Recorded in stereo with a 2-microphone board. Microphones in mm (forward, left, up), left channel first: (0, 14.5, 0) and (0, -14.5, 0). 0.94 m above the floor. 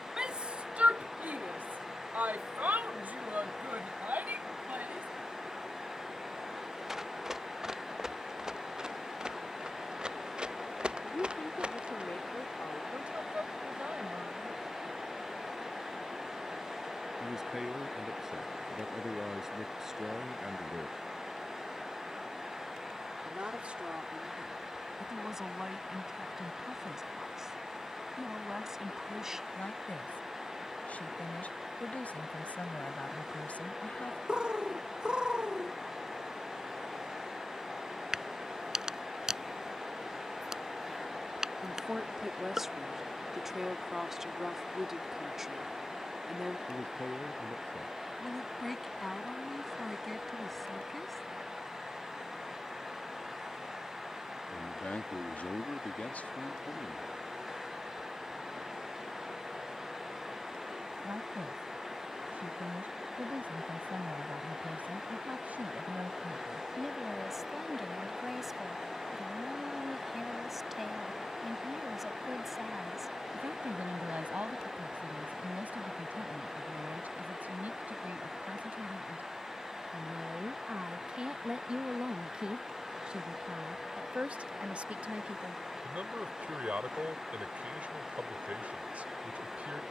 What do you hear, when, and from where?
0.2 s a shout: 30° right (ahead or behind); by 5.1 s 70° right (ahead or behind)
6.9 s running footsteps: 15° right (ahead or behind); by 12.0 s 40° right (ahead or behind)
11.0 s a woman speaking: 50° left (ahead or behind)
12.9 s a woman speaking: 45° right (ahead or behind)
17.2 s a man speaking: 15° right (ahead or behind)
23.2 s a woman speaking: 45° right (ahead or behind)
25.0 s a woman speaking: 15° right (ahead or behind)
29.6 s a woman speaking: 55° left (ahead or behind)
34.3 s a bird: 35° right (ahead or behind)
38.1 s a crack: 20° right (ahead or behind)
41.6 s a woman speaking: 15° right (ahead or behind)
46.7 s a man speaking: 45° left (ahead or behind)
48.2 s a woman speaking: centre (ahead or behind)
54.5 s a man speaking: 70° left (ahead or behind)
61.0 s a woman speaking: 65° right (ahead or behind)
66.8 s a woman speaking: 5° right (ahead or behind)
73.3 s a woman speaking: 65° right (ahead or behind)
79.9 s a woman speaking: 30° right (ahead or behind)
84.0 s a woman speaking: 50° right (ahead or behind)
85.8 s a man speaking: 55° right (ahead or behind)